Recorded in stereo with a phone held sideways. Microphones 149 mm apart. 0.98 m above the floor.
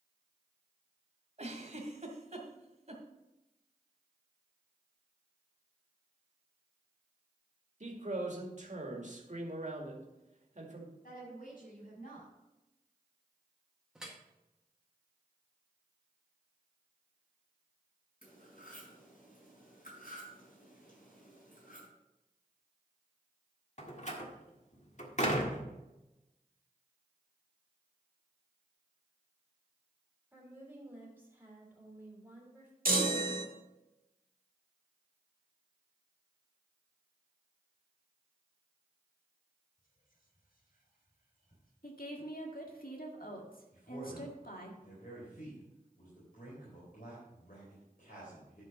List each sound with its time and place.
1.4 s a giggle: 50° right (ahead or behind), 1.7 m
7.8 s a man speaking: 55° right (ahead or behind), 2 m
11.0 s a woman speaking: 75° left (ahead or behind), 6 m
13.9 s dripping: 5° right (ahead or behind), 1.7 m
18.2 s cutlery clinking: 65° left (ahead or behind), 6 m
23.8 s a door slam: 55° left (ahead or behind), 1.7 m
30.3 s a woman speaking: 10° right (ahead or behind), 3.5 m
32.9 s a chime: 75° right (ahead or behind), 1.7 m
39.8 s whispering: 75° left (ahead or behind), 6 m
41.8 s a woman speaking: 80° left, 1.6 m
43.7 s a man speaking: 70° left (ahead or behind), 4 m